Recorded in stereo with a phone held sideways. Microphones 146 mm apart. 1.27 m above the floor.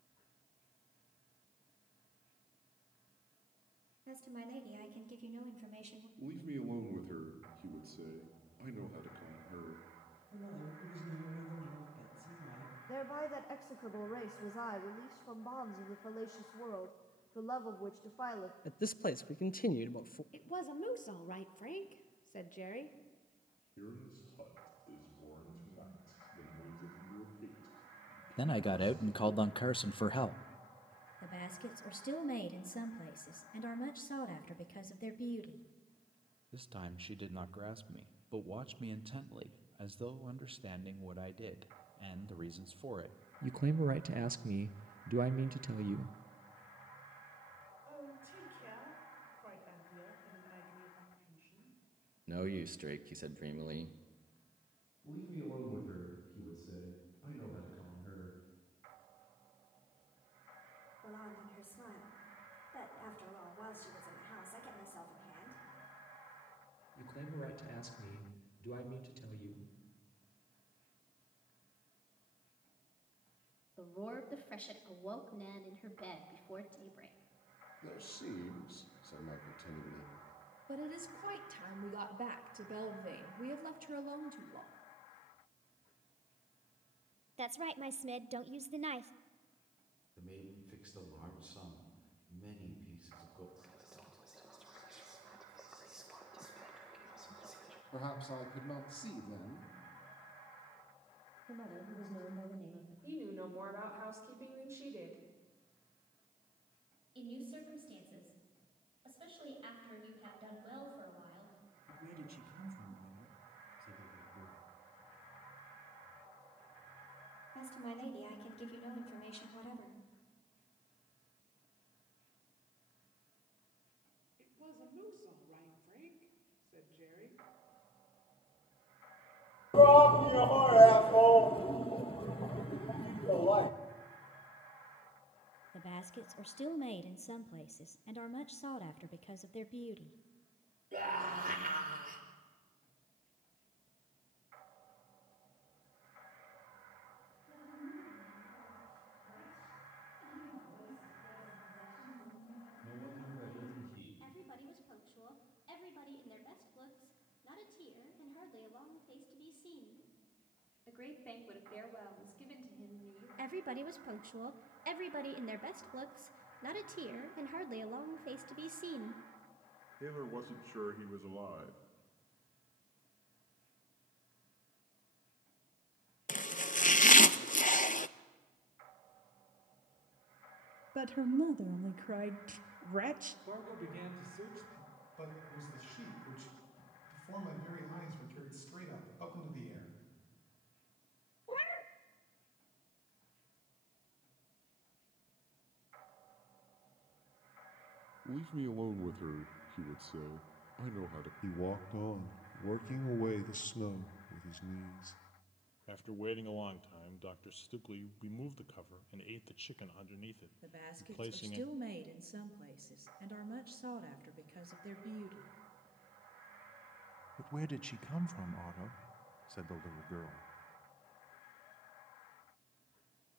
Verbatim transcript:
As to my lady, I can give you no information. Leave me alone with her, he would say. I know how to calm her. Thereby that execrable race was I, released from bonds of the fallacious world, for love of which defileth. At this place we continued about four... It was a moose, all right, Frank, said Jerry. Here in this hut is born tonight the noise of your hate. Then I got out and called on Carson for help. The baskets are still made in some places, and are much sought after because of their beauty. This time she did not grasp me, but watched me intently, as though understanding what I did, and the reasons for it. You claim a right to ask me, do I mean to tell you? Oh, take care, cried Anthea in an agony of apprehension. No use, Drake, he said dreamily. Leave me alone with her, he would say. I know how to calm her. Well, I made her smile. But after all, while she was in the house, I kept myself in hand. You claim a right to ask me, do I mean to tell you? The roar of the freshet awoke Nan in her bed before daybreak. There seems, said Michael tenderly. But it is quite time we got back to Belvane. We have left her alone too long. That's right, my Smid. Don't use the knife. The maiden fixed a large sum, many pieces of gold. Perhaps I could not see then. Her mother, who was known by the name of... He knew no more about housekeeping than she did. In new circumstances, especially after you have done well for a while. Where did she come from, Mother? said the little girl. As to my lady, I can give you no information whatever. It was a moose, all right, Frank, said Jerry. Drop me a heart, asshole! Keep the light. The baskets are still made in some places, and are much sought after because of their beauty. Everybody was punctual, everybody in their best looks, not a tear, and hardly a long face to be seen. A great banquet of farewell was given to him in the year. Everybody was punctual, everybody in their best looks, not a tear, and hardly a long face to be seen. Taylor wasn't sure he was alive. But her mother only cried, "Wretch!" Fargo began to search them, but it was the sheep which, before my very eyes, were carried straight up, up into the air. Leave me alone with her, he would say. I know how to... He walked on, working away the snow with his knees. After waiting a long time, Doctor Stugley removed the cover and ate the chicken underneath it. The baskets are still it... made in some places, and are much sought after because of their beauty. But where did she come from, Otto? said the little girl.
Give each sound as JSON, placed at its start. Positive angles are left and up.
{"t": 4.1, "sound": "a woman speaking", "side_deg": -75, "distance_m": 3.0}
{"t": 6.2, "sound": "a man speaking", "side_deg": -90, "distance_m": 2.5}
{"t": 10.3, "sound": "a woman speaking", "side_deg": -40, "distance_m": 7.5}
{"t": 12.9, "sound": "a woman speaking", "side_deg": 20, "distance_m": 1.2}
{"t": 18.6, "sound": "a man speaking", "side_deg": 70, "distance_m": 0.6}
{"t": 20.3, "sound": "a woman speaking", "side_deg": 55, "distance_m": 1.2}
{"t": 23.8, "sound": "a man speaking", "side_deg": 65, "distance_m": 3.5}
{"t": 28.4, "sound": "a man speaking", "side_deg": 35, "distance_m": 0.6}
{"t": 31.2, "sound": "a woman speaking", "side_deg": 65, "distance_m": 1.6}
{"t": 36.5, "sound": "a man speaking", "side_deg": -35, "distance_m": 0.8}
{"t": 43.4, "sound": "a man speaking", "side_deg": -65, "distance_m": 0.6}
{"t": 47.9, "sound": "a woman speaking", "side_deg": -15, "distance_m": 5.0}
{"t": 52.3, "sound": "a man speaking", "side_deg": -65, "distance_m": 1.0}
{"t": 55.0, "sound": "a man speaking", "side_deg": 25, "distance_m": 6.5}
{"t": 61.0, "sound": "a woman speaking", "side_deg": 15, "distance_m": 4.5}
{"t": 66.9, "sound": "a man speaking", "side_deg": 80, "distance_m": 3.5}
{"t": 73.8, "sound": "a woman speaking", "side_deg": 10, "distance_m": 2.0}
{"t": 77.8, "sound": "a man speaking", "side_deg": 80, "distance_m": 2.0}
{"t": 80.7, "sound": "a woman speaking", "side_deg": -65, "distance_m": 1.8}
{"t": 87.4, "sound": "a woman speaking", "side_deg": -45, "distance_m": 0.7}
{"t": 90.2, "sound": "a man speaking", "side_deg": -10, "distance_m": 5.0}
{"t": 93.6, "sound": "whispering", "side_deg": -5, "distance_m": 1.2}
{"t": 97.9, "sound": "a man speaking", "side_deg": 35, "distance_m": 3.0}
{"t": 101.5, "sound": "a woman speaking", "side_deg": 0, "distance_m": 2.5}
{"t": 103.0, "sound": "a woman speaking", "side_deg": -15, "distance_m": 5.0}
{"t": 107.2, "sound": "a woman speaking", "side_deg": -35, "distance_m": 7.5}
{"t": 111.9, "sound": "a man speaking", "side_deg": -80, "distance_m": 3.5}
{"t": 117.5, "sound": "a woman speaking", "side_deg": 40, "distance_m": 3.5}
{"t": 124.4, "sound": "a woman speaking", "side_deg": -60, "distance_m": 3.5}
{"t": 129.7, "sound": "a shout", "side_deg": 35, "distance_m": 1.0}
{"t": 135.7, "sound": "a woman speaking", "side_deg": 45, "distance_m": 0.8}
{"t": 140.9, "sound": "a scream", "side_deg": -65, "distance_m": 4.0}
{"t": 147.5, "sound": "a woman speaking", "side_deg": 45, "distance_m": 9.5}
{"t": 152.8, "sound": "a man speaking", "side_deg": -20, "distance_m": 7.5}
{"t": 154.2, "sound": "a woman speaking", "side_deg": 30, "distance_m": 4.0}
{"t": 160.9, "sound": "a woman speaking", "side_deg": 10, "distance_m": 4.0}
{"t": 163.4, "sound": "a woman speaking", "side_deg": -65, "distance_m": 1.1}
{"t": 170.0, "sound": "a man speaking", "side_deg": -20, "distance_m": 1.7}
{"t": 176.3, "sound": "chopping", "side_deg": 55, "distance_m": 0.5}
{"t": 180.9, "sound": "a woman speaking", "side_deg": -60, "distance_m": 0.9}
{"t": 183.4, "sound": "a man speaking", "side_deg": -70, "distance_m": 3.0}
{"t": 184.8, "sound": "a man speaking", "side_deg": 45, "distance_m": 7.0}
{"t": 191.5, "sound": "a cat meowing", "side_deg": 35, "distance_m": 0.7}
{"t": 198.2, "sound": "a man speaking", "side_deg": -40, "distance_m": 0.7}
{"t": 201.4, "sound": "a man speaking", "side_deg": 55, "distance_m": 0.7}
{"t": 205.9, "sound": "a man speaking", "side_deg": 40, "distance_m": 0.6}
{"t": 210.6, "sound": "a woman speaking", "side_deg": -80, "distance_m": 1.5}
{"t": 217.4, "sound": "a man speaking", "side_deg": 5, "distance_m": 0.7}